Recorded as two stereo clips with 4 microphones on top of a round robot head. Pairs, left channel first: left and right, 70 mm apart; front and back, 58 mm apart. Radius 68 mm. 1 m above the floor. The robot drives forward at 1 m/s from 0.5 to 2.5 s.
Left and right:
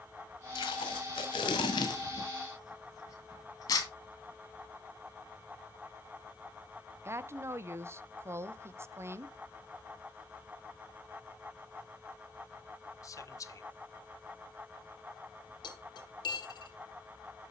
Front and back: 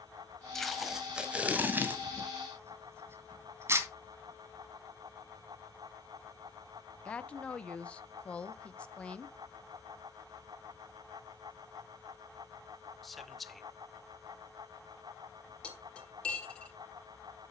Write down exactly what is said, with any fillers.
"Got to know yous, Cole," he exclaimed. seventeen.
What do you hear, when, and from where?
0.6 s tape being pulled: 85° left, 1.7 m; by 3.9 s 140° left, 2.5 m
7.0 s a woman speaking: 60° right, 0.8 m
13.0 s a man speaking: 90° left, 1.1 m
15.6 s cutlery clinking: 75° left, 2.5 m